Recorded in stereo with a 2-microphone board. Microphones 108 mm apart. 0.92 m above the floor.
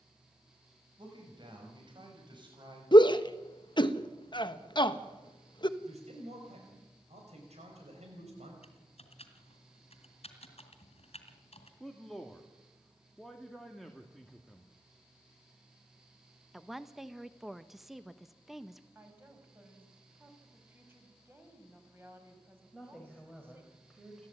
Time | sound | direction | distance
1.0 | a man speaking | 45° right (ahead or behind) | 6 m
2.9 | a shout | 45° left (ahead or behind) | 1.3 m
5.8 | a man speaking | 80° right | 5 m
8.6 | typing on a keyboard | 65° left (ahead or behind) | 2.5 m
11.8 | a man speaking | centre (ahead or behind) | 1.7 m
16.5 | a woman speaking | centre (ahead or behind) | 1.0 m
18.9 | a woman speaking | 20° right (ahead or behind) | 5 m
22.7 | a woman speaking | centre (ahead or behind) | 4 m